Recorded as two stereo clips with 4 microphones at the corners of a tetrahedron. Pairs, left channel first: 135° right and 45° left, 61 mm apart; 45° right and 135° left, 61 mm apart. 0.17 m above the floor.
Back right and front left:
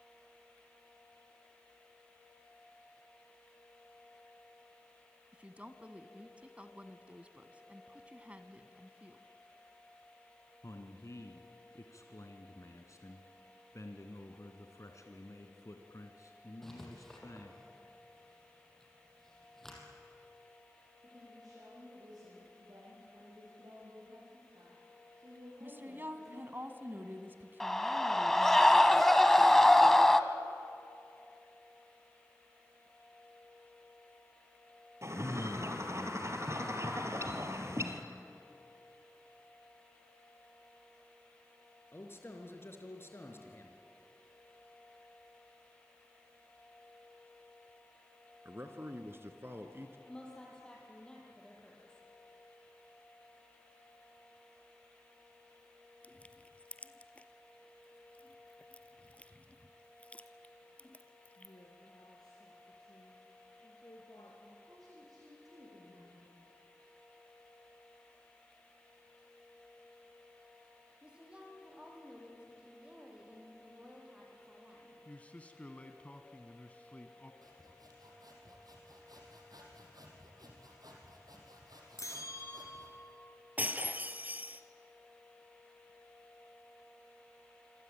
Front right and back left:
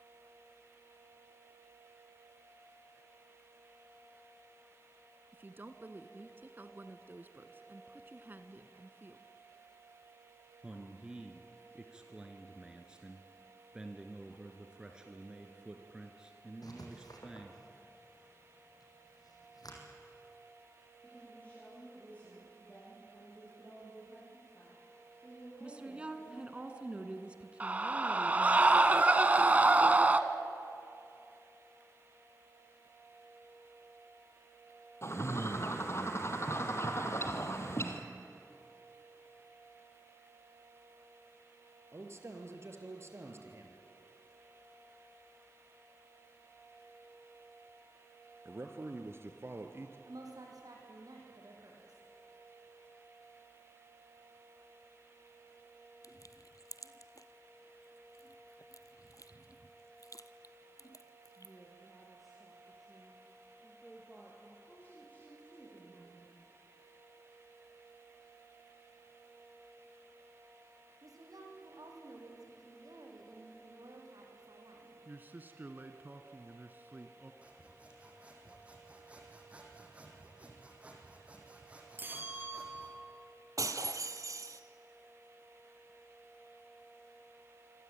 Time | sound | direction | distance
5.3 | a woman speaking | 105° left | 1.2 m
10.6 | a man speaking | 150° right | 2 m
16.6 | writing | 50° right | 5 m
21.0 | a woman speaking | 20° left | 9.5 m
25.6 | a woman speaking | 75° left | 1.7 m
27.6 | a scream | 145° left | 1.2 m
35.0 | a bird | straight ahead | 2.5 m
41.9 | a man speaking | 175° left | 3.5 m
48.5 | a man speaking | 90° left | 2 m
50.1 | a woman speaking | 145° left | 7 m
56.0 | crushing | 65° right | 0.9 m
61.4 | a woman speaking | 135° right | 4 m
64.7 | a woman speaking | 20° left | 7.5 m
71.0 | a woman speaking | 120° left | 6.5 m
75.0 | a man speaking | 165° left | 1.4 m
77.4 | sawing | 65° left | 5 m
82.0 | a bell | 170° right | 2.5 m
83.6 | breaking glass | 110° left | 1.3 m